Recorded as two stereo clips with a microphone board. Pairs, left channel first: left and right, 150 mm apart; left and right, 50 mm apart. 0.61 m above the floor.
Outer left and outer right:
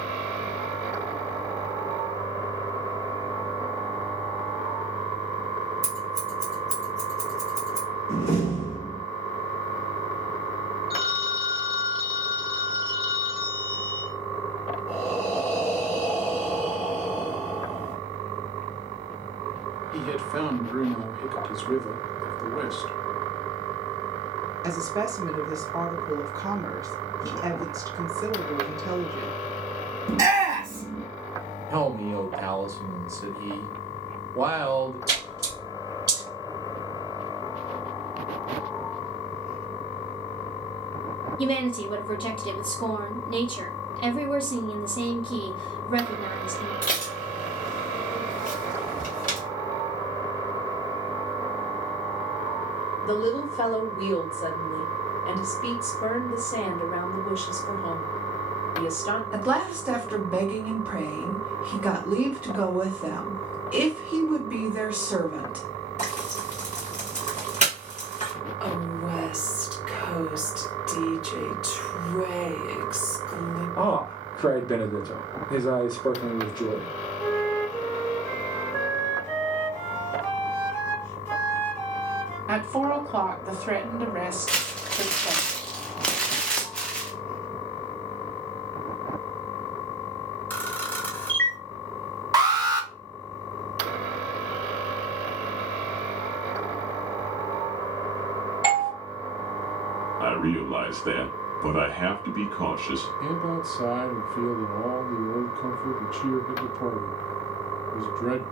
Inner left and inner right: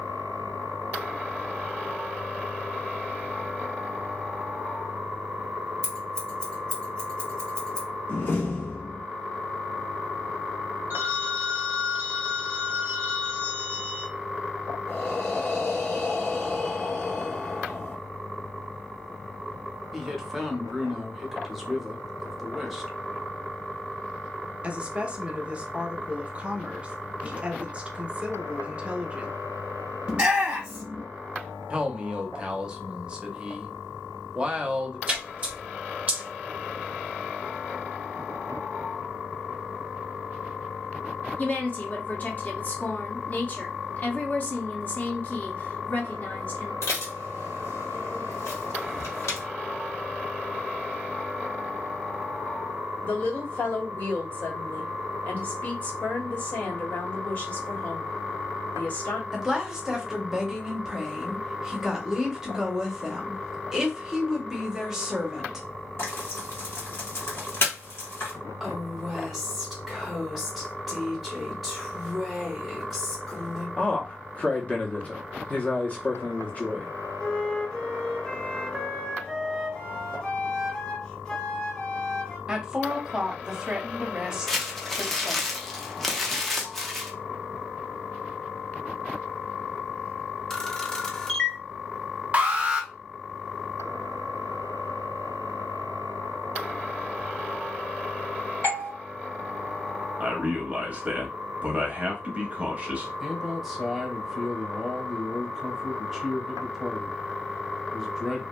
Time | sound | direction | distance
5.8 | scissors | 20° left (ahead or behind) | 1.2 m
8.1 | a door slam | 45° left (ahead or behind) | 1.0 m
10.9 | a phone ringing | 40° right (ahead or behind) | 0.6 m
14.9 | breathing | 50° left (ahead or behind) | 1.2 m
19.9 | a man speaking | centre (ahead or behind) | 0.8 m
24.6 | a woman speaking | 25° right (ahead or behind) | 0.6 m
30.1 | a shout | 20° right (ahead or behind) | 0.7 m
31.7 | a man speaking | 20° right (ahead or behind) | 0.7 m
35.1 | a splash | 25° right (ahead or behind) | 1.2 m
41.4 | a woman speaking | 35° left (ahead or behind) | 0.9 m
46.8 | dishes clattering | 70° left (ahead or behind) | 1.5 m
48.8 | whispering | 10° right (ahead or behind) | 0.9 m
53.0 | a woman speaking | 45° left (ahead or behind) | 1.5 m
59.3 | a woman speaking | 10° right (ahead or behind) | 1.0 m
66.0 | frying | 55° left (ahead or behind) | 2.0 m
68.6 | a woman speaking | centre (ahead or behind) | 1.2 m
73.8 | a man speaking | 30° left (ahead or behind) | 0.8 m
77.2 | a flute | 15° left (ahead or behind) | 1.0 m
82.5 | a woman speaking | 15° right (ahead or behind) | 0.9 m
84.5 | crumpling | 5° left (ahead or behind) | 0.6 m
90.5 | a camera shutter | 15° left (ahead or behind) | 0.6 m
92.3 | an alarm | 25° right (ahead or behind) | 0.6 m
98.6 | a doorbell | 35° left (ahead or behind) | 1.5 m
100.2 | a man speaking | 30° right (ahead or behind) | 0.8 m
103.2 | a man speaking | centre (ahead or behind) | 0.9 m